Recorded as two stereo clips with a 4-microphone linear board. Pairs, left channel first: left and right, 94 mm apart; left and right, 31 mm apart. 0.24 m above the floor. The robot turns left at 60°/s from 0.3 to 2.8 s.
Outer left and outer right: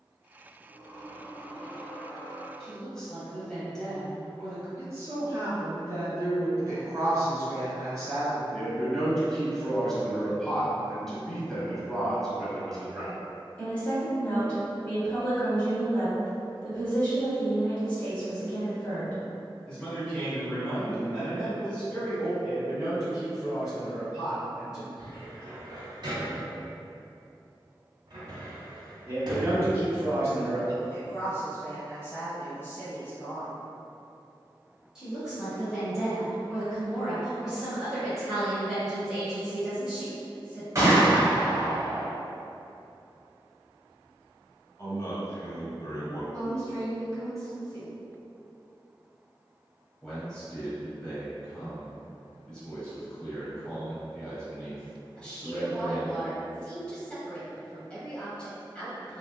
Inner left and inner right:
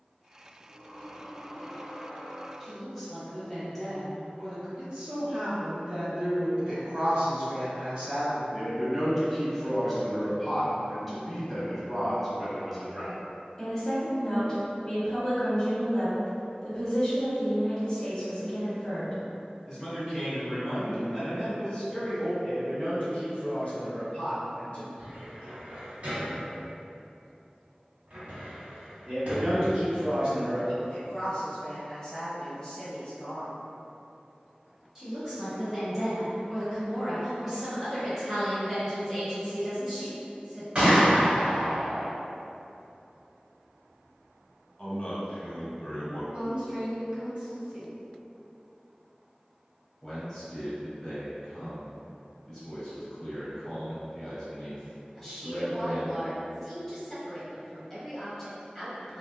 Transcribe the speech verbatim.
She looks like a Vendetta. Look, it so happened that there were a Crosses family on Saturn. Yeah, they're known to keep frogs under a pot and to beat them with rods when there was a drought. In a second note, made public on June eleventh, the position of the United States was again affirmed. His mother came and reminded him that a net was very old. Yeah, they're known to keep frogs under a pot and to. Yeah, they're known to keep frogs under a pot. A Crosses family on Saturday was said he's gone. She looks like the Vendetta, or the Camorra, or some other Italian vengeance agency, doesn't she? Said. I'm not feeling very well. I'm afraid we've got something. Whence did they come? His voice was clear and calm, the eyes beneath. A sheer wall of water seemed to separate them from every object out upon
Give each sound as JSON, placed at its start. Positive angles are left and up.
{"t": 0.7, "sound": "a squeak", "azimuth_deg": -130, "distance_m": 1.0}
{"t": 2.6, "sound": "a woman speaking", "side_deg": 0, "distance_m": 1.3}
{"t": 4.8, "sound": "a woman speaking", "side_deg": -30, "distance_m": 1.0}
{"t": 6.6, "sound": "a woman speaking", "side_deg": -35, "distance_m": 1.8}
{"t": 8.5, "sound": "a man speaking", "side_deg": 5, "distance_m": 1.1}
{"t": 13.6, "sound": "a woman speaking", "side_deg": 15, "distance_m": 1.1}
{"t": 19.7, "sound": "a man speaking", "side_deg": 10, "distance_m": 1.8}
{"t": 22.4, "sound": "a man speaking", "side_deg": 40, "distance_m": 1.9}
{"t": 25.0, "sound": "a cupboard door", "side_deg": -55, "distance_m": 1.2}
{"t": 29.1, "sound": "a man speaking", "side_deg": -30, "distance_m": 2.0}
{"t": 30.8, "sound": "a woman speaking", "side_deg": 25, "distance_m": 1.2}
{"t": 35.0, "sound": "a woman speaking", "side_deg": -5, "distance_m": 1.1}
{"t": 40.8, "sound": "a gunshot", "side_deg": -35, "distance_m": 1.5}
{"t": 44.8, "sound": "a man speaking", "side_deg": 40, "distance_m": 1.1}
{"t": 46.3, "sound": "a woman speaking", "side_deg": -35, "distance_m": 1.7}
{"t": 50.0, "sound": "a man speaking", "side_deg": 10, "distance_m": 0.9}
{"t": 55.2, "sound": "a woman speaking", "side_deg": 10, "distance_m": 1.2}